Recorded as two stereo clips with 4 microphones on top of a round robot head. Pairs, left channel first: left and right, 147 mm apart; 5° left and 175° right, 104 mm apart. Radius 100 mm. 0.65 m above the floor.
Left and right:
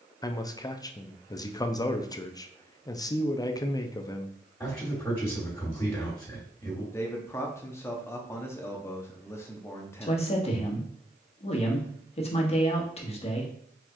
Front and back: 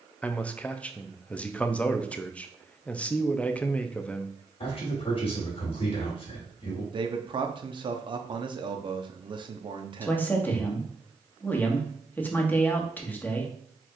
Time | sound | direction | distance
0.2 | a man speaking | 70° left | 0.6 m
4.6 | a man speaking | 15° left | 2.5 m
6.9 | a man speaking | 160° left | 0.8 m
10.0 | a man speaking | 70° left | 1.3 m